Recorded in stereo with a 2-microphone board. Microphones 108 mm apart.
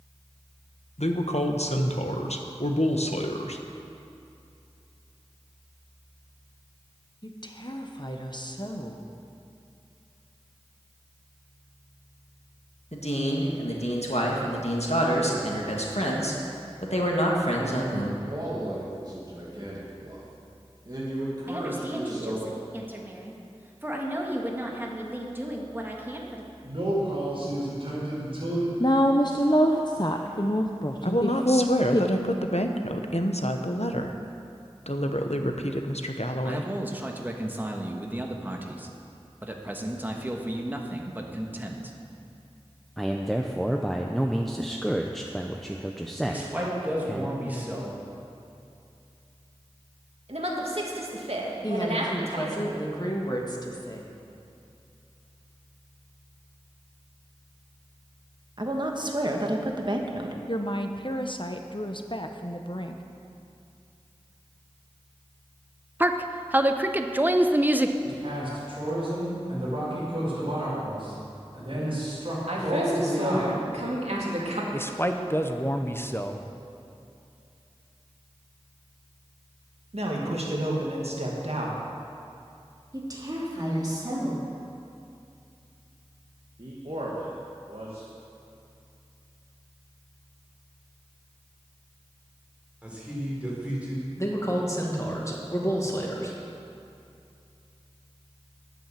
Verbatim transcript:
They were called centaurs or bull slayers. You terrified us so. The dean and the dean's wife and the dean's daughters and her best friends, but they were not friends of them. All was a gigantic one. And you I understand you, Joseph, answered Mary, for I know you would not have me leave doing what I can for them. No policy is attempted until... Now, Mister Loaf sat the North Broughton. I will not swear that I put the banknote inside the letter, deliberately repeated Mister Galloway. I have always tried to reconcile you with the other parties, but at present I feel for you nothing but contempt. I am therefore by no means discouraged by what you have just said. Why does one be so? In the month of Sixtus the Fifth, he had an appetizer and green words to say. I will not swear that I put the banknote. Your mind parasite drew us back from the brink. Hark! How the cricket joins the music! He passed Trorzin and the rocky coast of Argos, and then struck I felt the star coming out of the cup. This fight does warm me so. Now he pushed it open and stepped out. You terrified us so. The order was... As he defeated... They were called centaurs, or bull slayers.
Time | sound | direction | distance
1.0 | a man speaking | 80° left | 1.0 m
7.2 | a woman speaking | 45° left (ahead or behind) | 1.1 m
12.9 | a man speaking | 80° left | 1.6 m
18.3 | a man speaking | 40° right (ahead or behind) | 2 m
21.5 | a woman speaking | 20° right (ahead or behind) | 1.7 m
26.6 | a man speaking | 55° right (ahead or behind) | 4.5 m
28.8 | a woman speaking | 40° left (ahead or behind) | 0.6 m
31.0 | a woman speaking | 75° left (ahead or behind) | 0.9 m
36.5 | a man speaking | 15° right (ahead or behind) | 1.2 m
43.0 | a man speaking | 5° left (ahead or behind) | 0.6 m
46.3 | a man speaking | 15° right (ahead or behind) | 2.5 m
50.3 | a woman speaking | 70° right (ahead or behind) | 2 m
51.6 | a woman speaking | 40° left (ahead or behind) | 1.5 m
58.6 | a woman speaking | 45° right (ahead or behind) | 1.2 m
60.5 | a woman speaking | 50° left (ahead or behind) | 0.7 m
66.0 | a woman speaking | 15° right (ahead or behind) | 0.7 m
68.0 | a man speaking | 50° right (ahead or behind) | 5 m
72.5 | a woman speaking | 85° right | 2.5 m
74.7 | a man speaking | 20° left (ahead or behind) | 0.8 m
79.9 | a man speaking | 75° right (ahead or behind) | 1.8 m
82.9 | a woman speaking | 35° right (ahead or behind) | 2.5 m
86.6 | a man speaking | 65° right (ahead or behind) | 1.7 m
92.8 | a man speaking | 10° right (ahead or behind) | 3.5 m
94.2 | a man speaking | 30° left (ahead or behind) | 1.8 m